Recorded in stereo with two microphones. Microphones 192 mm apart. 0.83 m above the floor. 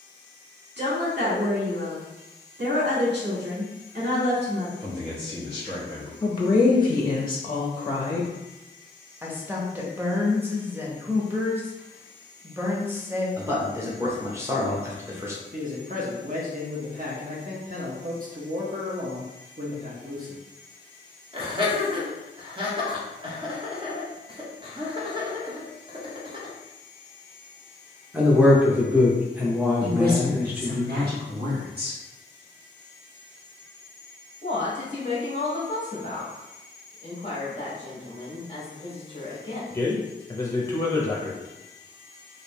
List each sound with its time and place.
0.8 s a woman speaking: 60° right (ahead or behind), 1.9 m
4.8 s a man speaking: 25° right (ahead or behind), 0.9 m
6.2 s a woman speaking: 25° left (ahead or behind), 0.5 m
9.2 s a woman speaking: 10° right (ahead or behind), 0.9 m
13.4 s a man speaking: 15° right (ahead or behind), 0.9 m
15.5 s a man speaking: 45° right (ahead or behind), 0.8 m
21.3 s laughter: 25° right (ahead or behind), 1.0 m
28.1 s a man speaking: 10° right (ahead or behind), 0.6 m
29.8 s a woman speaking: 55° right (ahead or behind), 1.5 m
34.4 s a woman speaking: 35° left (ahead or behind), 1.1 m
39.7 s a man speaking: 15° left (ahead or behind), 0.7 m